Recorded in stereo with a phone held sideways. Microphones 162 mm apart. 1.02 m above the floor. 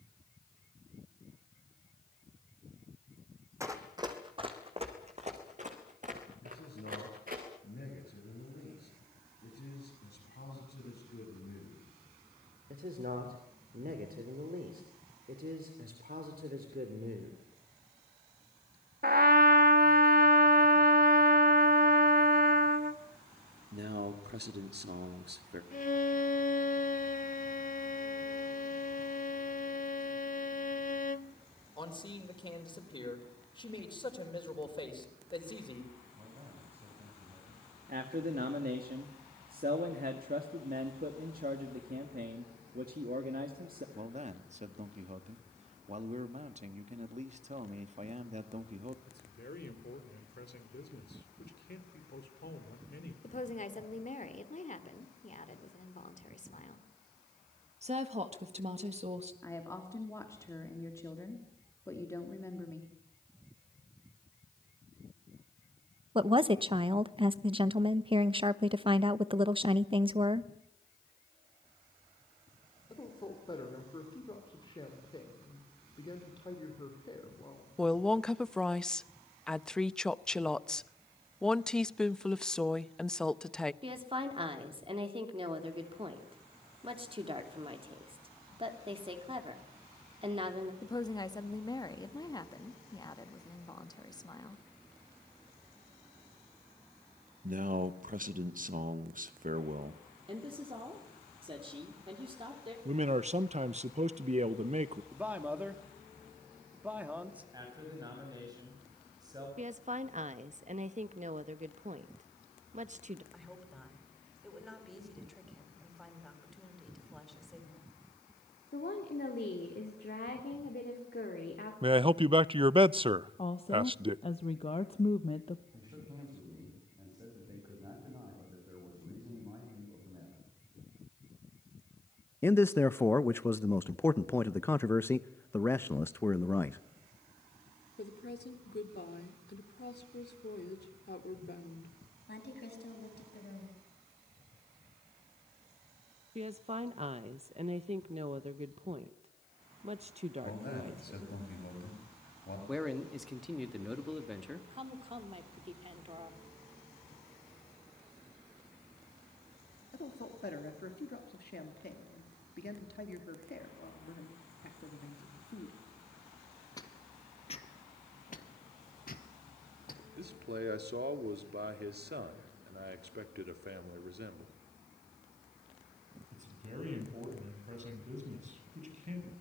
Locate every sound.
3.6 s running footsteps: 15° right (ahead or behind), 3 m; by 7.4 s 60° right (ahead or behind), 5.5 m
6.4 s a man speaking: 85° left, 7.5 m
12.7 s a man speaking: 60° right (ahead or behind), 3 m
19.0 s a trumpet: 65° right (ahead or behind), 1.1 m
23.7 s a man speaking: 80° right, 2.0 m
25.7 s a violin: 55° left (ahead or behind), 0.7 m
31.8 s a man speaking: 30° left (ahead or behind), 4.5 m
36.2 s a man speaking: 35° right (ahead or behind), 6.5 m
37.9 s a man speaking: 60° right (ahead or behind), 2 m
44.0 s a man speaking: 45° right (ahead or behind), 1.5 m
49.1 s a man speaking: 80° left, 3 m
53.2 s a woman speaking: 45° left (ahead or behind), 2.5 m
57.8 s a woman speaking: 40° right (ahead or behind), 1.6 m
59.4 s a woman speaking: 15° left (ahead or behind), 3 m
66.2 s a woman speaking: 30° right (ahead or behind), 1.0 m
72.9 s a man speaking: 25° left (ahead or behind), 3.5 m
77.8 s a woman speaking: 5° left (ahead or behind), 0.8 m
83.8 s a woman speaking: 30° right (ahead or behind), 3 m
90.8 s a woman speaking: 25° left (ahead or behind), 1.7 m
97.4 s a man speaking: 55° right (ahead or behind), 1.3 m
100.3 s a man speaking: 30° right (ahead or behind), 3 m
102.8 s a man speaking: 40° right (ahead or behind), 0.8 m
105.1 s a man speaking: 10° right (ahead or behind), 2.5 m
107.5 s a man speaking: 25° right (ahead or behind), 6.5 m
109.6 s a woman speaking: 45° right (ahead or behind), 0.9 m
113.3 s a woman speaking: centre (ahead or behind), 5 m
118.7 s a woman speaking: 80° left, 3.5 m
121.8 s a man speaking: 30° right (ahead or behind), 0.5 m
123.4 s a woman speaking: 35° left (ahead or behind), 0.9 m
125.7 s a man speaking: 25° right (ahead or behind), 7.5 m
132.4 s a man speaking: 15° left (ahead or behind), 0.5 m
138.0 s a woman speaking: 80° left, 3 m
142.3 s a woman speaking: 85° left, 9 m
146.3 s a woman speaking: 40° right (ahead or behind), 0.8 m
150.4 s a man speaking: 75° left (ahead or behind), 7.5 m
152.7 s a man speaking: centre (ahead or behind), 1.7 m
154.7 s a woman speaking: 35° right (ahead or behind), 2.5 m
159.9 s a man speaking: 70° left (ahead or behind), 2.5 m
166.8 s footsteps: 20° left (ahead or behind), 1.8 m; by 170.1 s 60° left (ahead or behind), 2.5 m
170.2 s a man speaking: 80° right, 1.8 m
176.3 s a man speaking: 45° right (ahead or behind), 7 m